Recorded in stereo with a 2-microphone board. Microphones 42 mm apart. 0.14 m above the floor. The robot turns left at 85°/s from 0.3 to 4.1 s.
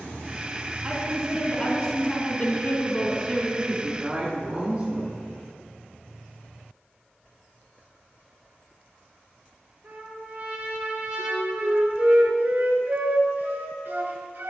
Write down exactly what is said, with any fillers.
I've considered other syntax have been capable of certain things. You tried once?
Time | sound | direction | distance
0.8 | a woman speaking | 125° right | 1.3 m
3.6 | a woman speaking | 115° right | 1.4 m
9.8 | a trumpet | 25° right (ahead or behind) | 1.7 m
11.2 | a flute | 50° right (ahead or behind) | 1.4 m